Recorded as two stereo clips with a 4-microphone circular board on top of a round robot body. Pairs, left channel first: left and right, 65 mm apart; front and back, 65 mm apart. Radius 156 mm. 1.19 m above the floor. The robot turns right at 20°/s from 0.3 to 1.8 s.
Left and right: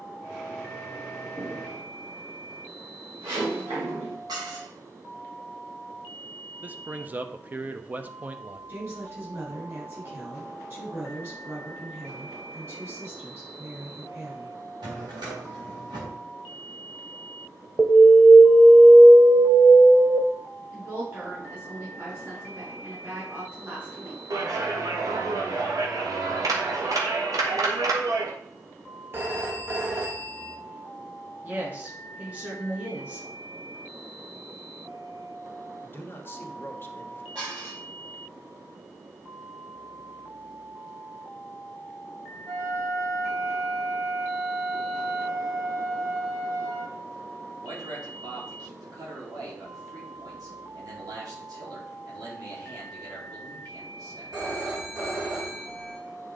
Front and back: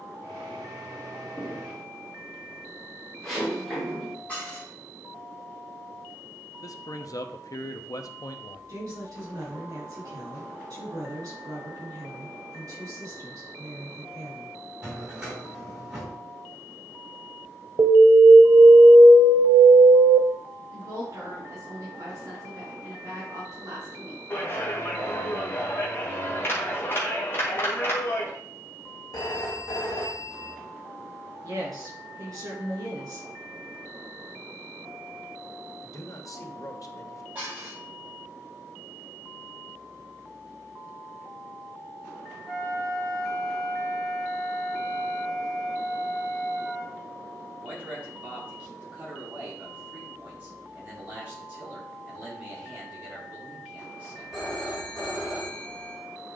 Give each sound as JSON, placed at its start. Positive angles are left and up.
{"t": 1.4, "sound": "footsteps", "azimuth_deg": -70, "distance_m": 2.5}
{"t": 4.3, "sound": "dishes clattering", "azimuth_deg": -75, "distance_m": 1.9}
{"t": 6.6, "sound": "a man speaking", "azimuth_deg": -25, "distance_m": 0.9}
{"t": 8.7, "sound": "a woman speaking", "azimuth_deg": -145, "distance_m": 4.0}
{"t": 14.8, "sound": "a drawer", "azimuth_deg": -105, "distance_m": 1.7}
{"t": 17.8, "sound": "an alarm", "azimuth_deg": -170, "distance_m": 0.8}
{"t": 20.7, "sound": "a woman speaking", "azimuth_deg": -145, "distance_m": 3.0}
{"t": 24.3, "sound": "a clap", "azimuth_deg": -55, "distance_m": 1.3}
{"t": 29.1, "sound": "a phone ringing", "azimuth_deg": -35, "distance_m": 1.1}
{"t": 31.4, "sound": "a woman speaking", "azimuth_deg": -150, "distance_m": 3.0}
{"t": 35.8, "sound": "a man speaking", "azimuth_deg": 35, "distance_m": 1.3}
{"t": 37.4, "sound": "dishes clattering", "azimuth_deg": -115, "distance_m": 4.5}
{"t": 42.5, "sound": "a flute", "azimuth_deg": -85, "distance_m": 1.9}
{"t": 47.6, "sound": "a man speaking", "azimuth_deg": -115, "distance_m": 2.5}
{"t": 54.3, "sound": "a phone ringing", "azimuth_deg": -105, "distance_m": 4.0}